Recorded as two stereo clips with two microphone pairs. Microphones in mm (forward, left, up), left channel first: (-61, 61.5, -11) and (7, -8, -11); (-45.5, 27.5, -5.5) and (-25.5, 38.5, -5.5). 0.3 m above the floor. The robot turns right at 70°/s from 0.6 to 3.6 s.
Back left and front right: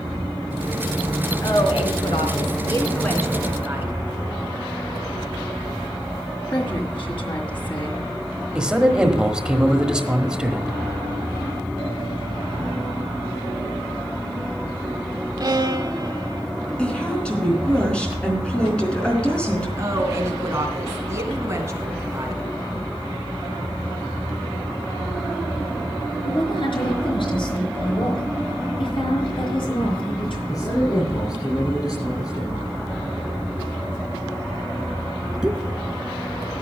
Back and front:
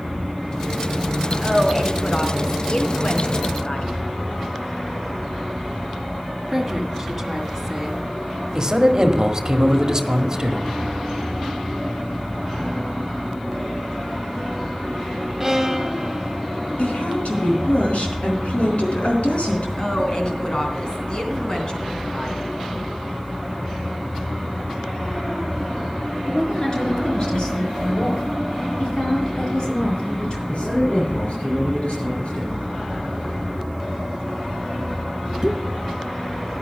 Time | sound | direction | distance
1.4 | a woman speaking | 95° left | 2.5 m
6.5 | a woman speaking | 115° left | 2.5 m
8.6 | a man speaking | 30° left | 1.3 m
15.4 | a violin | 35° right | 0.9 m
16.8 | a woman speaking | 145° right | 4 m
19.8 | a woman speaking | 100° right | 3 m
26.2 | a woman speaking | 165° left | 4.5 m
30.5 | a man speaking | 175° right | 4 m
35.4 | a pop | 35° left | 0.8 m